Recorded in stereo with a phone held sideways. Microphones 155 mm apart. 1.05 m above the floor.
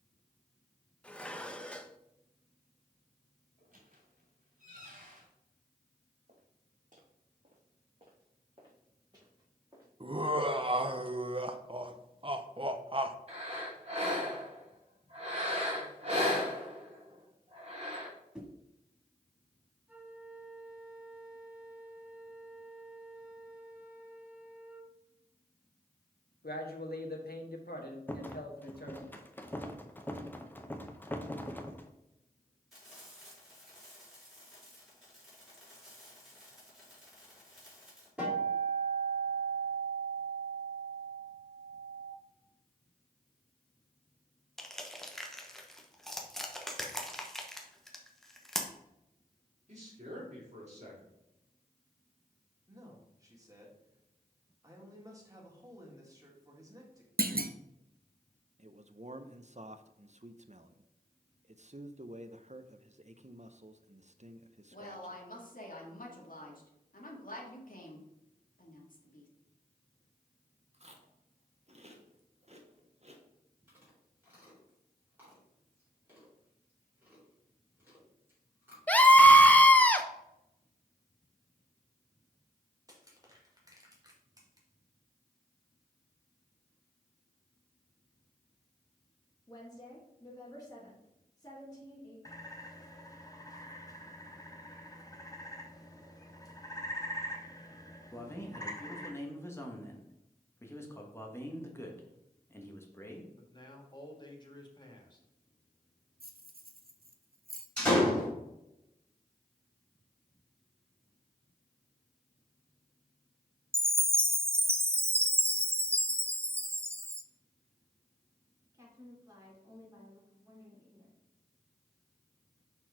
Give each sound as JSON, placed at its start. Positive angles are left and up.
{"t": 1.0, "sound": "dishes clattering", "side_deg": 5, "distance_m": 0.5}
{"t": 3.6, "sound": "a squeak", "side_deg": -55, "distance_m": 2.5}
{"t": 6.3, "sound": "footsteps", "side_deg": -60, "distance_m": 2.5}
{"t": 10.0, "sound": "laughter", "side_deg": -35, "distance_m": 0.6}
{"t": 13.3, "sound": "breathing", "side_deg": -40, "distance_m": 1.8}
{"t": 18.4, "sound": "a whoosh", "side_deg": -5, "distance_m": 1.6}
{"t": 19.9, "sound": "a flute", "side_deg": -10, "distance_m": 1.2}
{"t": 26.4, "sound": "a man speaking", "side_deg": 85, "distance_m": 1.4}
{"t": 28.1, "sound": "a rattle", "side_deg": 10, "distance_m": 0.6}
{"t": 32.7, "sound": "frying", "side_deg": 0, "distance_m": 4.0}
{"t": 38.2, "sound": "a guitar", "side_deg": -10, "distance_m": 3.5}
{"t": 44.6, "sound": "crushing", "side_deg": 5, "distance_m": 1.0}
{"t": 49.7, "sound": "a man speaking", "side_deg": -45, "distance_m": 3.0}
{"t": 52.7, "sound": "a man speaking", "side_deg": -20, "distance_m": 1.8}
{"t": 57.2, "sound": "a clunk", "side_deg": -70, "distance_m": 0.5}
{"t": 58.6, "sound": "a man speaking", "side_deg": -45, "distance_m": 0.5}
{"t": 64.7, "sound": "a woman speaking", "side_deg": 60, "distance_m": 1.6}
{"t": 70.7, "sound": "chewing", "side_deg": -45, "distance_m": 0.9}
{"t": 73.7, "sound": "chewing", "side_deg": -15, "distance_m": 3.5}
{"t": 78.9, "sound": "a scream", "side_deg": 10, "distance_m": 0.8}
{"t": 82.9, "sound": "crushing", "side_deg": -25, "distance_m": 1.6}
{"t": 89.5, "sound": "a woman speaking", "side_deg": 25, "distance_m": 1.7}
{"t": 92.2, "sound": "a bird", "side_deg": 25, "distance_m": 1.1}
{"t": 98.1, "sound": "a man speaking", "side_deg": 15, "distance_m": 1.3}
{"t": 103.4, "sound": "a man speaking", "side_deg": 30, "distance_m": 1.5}
{"t": 106.2, "sound": "keys jangling", "side_deg": -70, "distance_m": 0.8}
{"t": 107.8, "sound": "a door slam", "side_deg": 5, "distance_m": 3.5}
{"t": 113.7, "sound": "a chime", "side_deg": -15, "distance_m": 0.5}
{"t": 118.7, "sound": "a woman speaking", "side_deg": -20, "distance_m": 3.0}